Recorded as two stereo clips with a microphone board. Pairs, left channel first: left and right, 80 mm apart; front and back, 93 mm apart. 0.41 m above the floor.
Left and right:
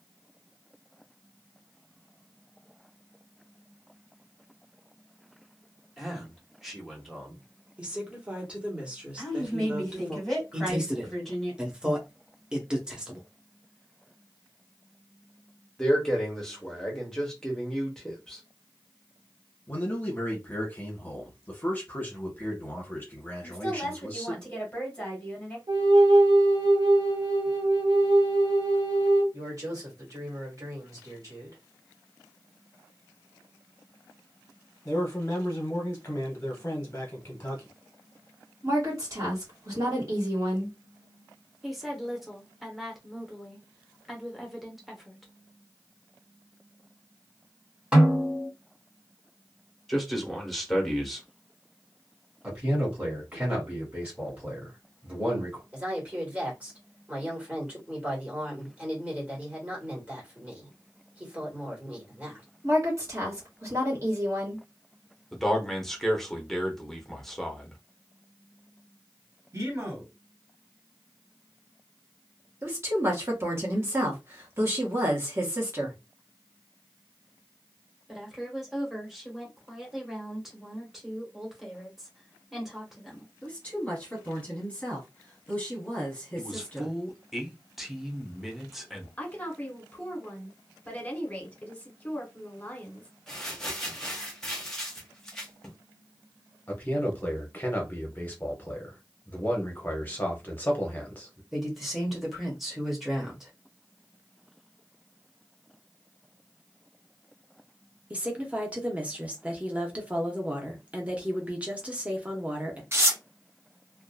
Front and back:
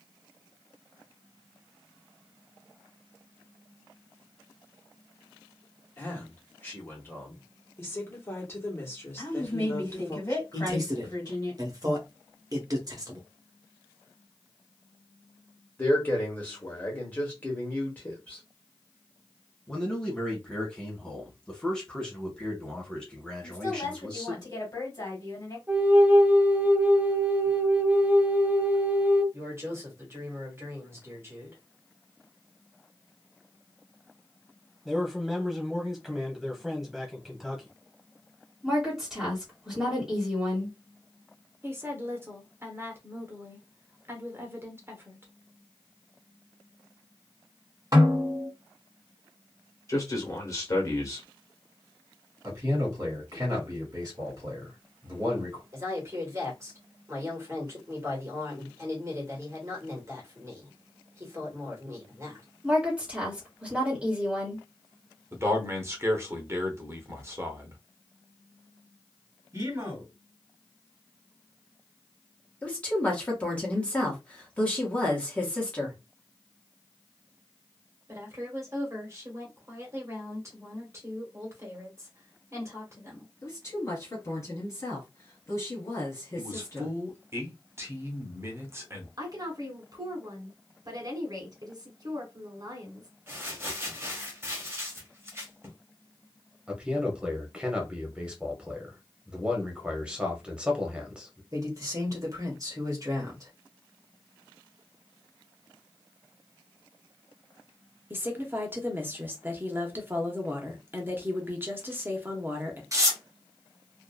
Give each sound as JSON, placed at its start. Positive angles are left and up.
{"t": 6.0, "sound": "a man speaking", "azimuth_deg": 0, "distance_m": 1.3}
{"t": 7.8, "sound": "a woman speaking", "azimuth_deg": -30, "distance_m": 1.3}
{"t": 9.2, "sound": "a woman speaking", "azimuth_deg": 5, "distance_m": 1.6}
{"t": 10.5, "sound": "a man speaking", "azimuth_deg": -165, "distance_m": 1.0}
{"t": 15.8, "sound": "a man speaking", "azimuth_deg": 20, "distance_m": 1.0}
{"t": 19.7, "sound": "a man speaking", "azimuth_deg": 70, "distance_m": 1.1}
{"t": 23.4, "sound": "a woman speaking", "azimuth_deg": 20, "distance_m": 1.5}
{"t": 25.7, "sound": "a flute", "azimuth_deg": -110, "distance_m": 0.6}
{"t": 29.3, "sound": "a man speaking", "azimuth_deg": -120, "distance_m": 1.6}
{"t": 34.9, "sound": "a man speaking", "azimuth_deg": 95, "distance_m": 0.8}
{"t": 38.6, "sound": "a woman speaking", "azimuth_deg": -100, "distance_m": 1.5}
{"t": 41.6, "sound": "a woman speaking", "azimuth_deg": 180, "distance_m": 0.9}
{"t": 47.9, "sound": "a snare drum", "azimuth_deg": -160, "distance_m": 1.7}
{"t": 49.9, "sound": "a man speaking", "azimuth_deg": 5, "distance_m": 1.2}
{"t": 52.4, "sound": "a man speaking", "azimuth_deg": -150, "distance_m": 1.7}
{"t": 55.7, "sound": "a woman speaking", "azimuth_deg": -150, "distance_m": 1.5}
{"t": 62.6, "sound": "a woman speaking", "azimuth_deg": -110, "distance_m": 1.6}
{"t": 65.3, "sound": "a man speaking", "azimuth_deg": 170, "distance_m": 0.8}
{"t": 69.5, "sound": "a man speaking", "azimuth_deg": -120, "distance_m": 2.0}
{"t": 72.6, "sound": "a woman speaking", "azimuth_deg": -65, "distance_m": 1.3}
{"t": 78.1, "sound": "a woman speaking", "azimuth_deg": -175, "distance_m": 1.4}
{"t": 83.4, "sound": "a woman speaking", "azimuth_deg": 30, "distance_m": 1.7}
{"t": 86.4, "sound": "a man speaking", "azimuth_deg": -175, "distance_m": 0.8}
{"t": 89.2, "sound": "a woman speaking", "azimuth_deg": 155, "distance_m": 1.2}
{"t": 93.3, "sound": "crumpling", "azimuth_deg": 160, "distance_m": 1.1}
{"t": 96.7, "sound": "a man speaking", "azimuth_deg": 115, "distance_m": 0.8}
{"t": 101.5, "sound": "a man speaking", "azimuth_deg": 180, "distance_m": 1.4}
{"t": 108.1, "sound": "a woman speaking", "azimuth_deg": -145, "distance_m": 0.8}
{"t": 112.9, "sound": "tearing paper", "azimuth_deg": -135, "distance_m": 0.8}